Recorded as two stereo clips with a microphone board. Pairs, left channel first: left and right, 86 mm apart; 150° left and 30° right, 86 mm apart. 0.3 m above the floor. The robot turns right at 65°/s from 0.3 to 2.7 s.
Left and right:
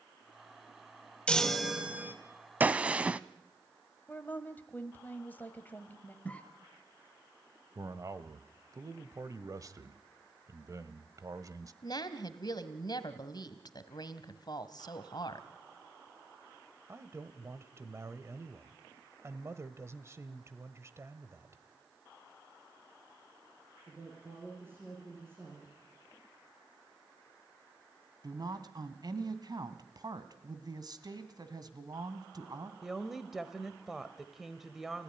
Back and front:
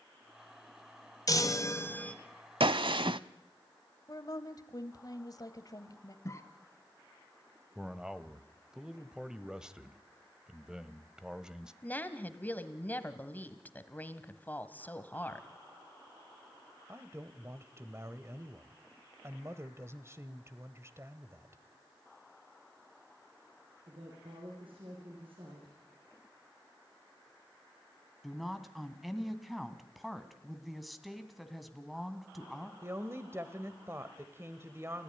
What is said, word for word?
For a moment, Gwynplaine was like a drunken man. For an hour, the little party rested, and then Tarzan... Nan had really never believed that rain could fall so hard. I don't want to marry anyone, and Mother doesn't seem to understand that. Let all of the smoking decide. Do not on any account part with the estate that has belonged to our... The only definite thought that came to the onlooker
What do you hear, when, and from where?
1.3 s a chime: 165° left, 1.8 m; by 2.1 s 140° right, 1.8 m
2.6 s a gunshot: 20° right, 0.6 m; by 3.2 s 15° right, 0.6 m
4.1 s a woman speaking: 150° left, 1.6 m
6.2 s a cough: 150° left, 1.0 m
7.8 s a man speaking: 110° right, 1.2 m
11.8 s a woman speaking: 85° left, 1.6 m
16.9 s a man speaking: 60° right, 1.2 m
23.9 s a woman speaking: 25° right, 7.5 m
28.2 s a woman speaking: 120° right, 1.9 m
32.8 s a woman speaking: 5° right, 1.3 m